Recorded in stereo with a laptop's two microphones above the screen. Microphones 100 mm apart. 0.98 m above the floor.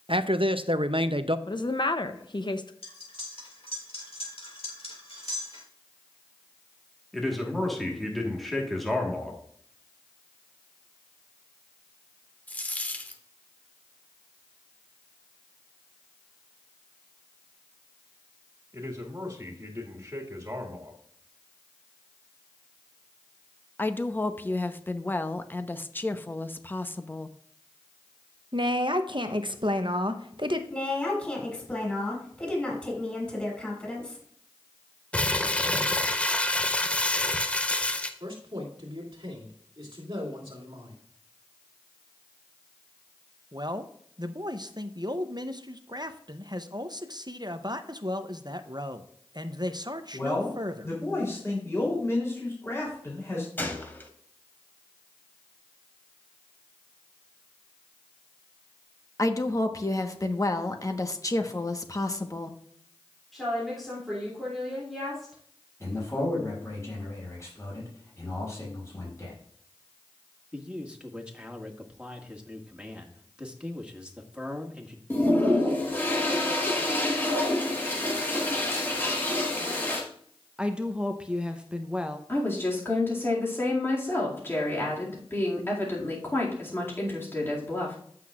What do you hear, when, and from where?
0.1 s a man speaking: 60° right (ahead or behind), 0.6 m
1.5 s a woman speaking: 50° left (ahead or behind), 0.6 m
2.8 s cutlery clinking: 70° left (ahead or behind), 2 m
7.1 s a man speaking: centre (ahead or behind), 1.4 m
12.5 s a dropped coin: 15° left (ahead or behind), 0.7 m
18.7 s a man speaking: 25° right (ahead or behind), 1.9 m
23.8 s a woman speaking: 20° left (ahead or behind), 0.8 m
28.5 s a woman speaking: 55° right (ahead or behind), 0.8 m
30.7 s a woman speaking: 15° left (ahead or behind), 6 m
35.1 s crumpling: 10° left (ahead or behind), 0.5 m
38.2 s a man speaking: 50° right (ahead or behind), 3 m
43.5 s a man speaking: 45° right (ahead or behind), 0.6 m
50.1 s a man speaking: 30° left (ahead or behind), 3 m
53.6 s a gunshot: 20° left (ahead or behind), 1.5 m
59.2 s a woman speaking: 35° left (ahead or behind), 1.0 m
63.3 s a woman speaking: centre (ahead or behind), 3 m
65.8 s a man speaking: 30° left (ahead or behind), 5.5 m
70.5 s a man speaking: 10° right (ahead or behind), 1.8 m
75.1 s a toilet flushing: 20° left (ahead or behind), 1.4 m
80.6 s a woman speaking: 10° right (ahead or behind), 0.6 m
82.3 s a woman speaking: 20° left (ahead or behind), 2 m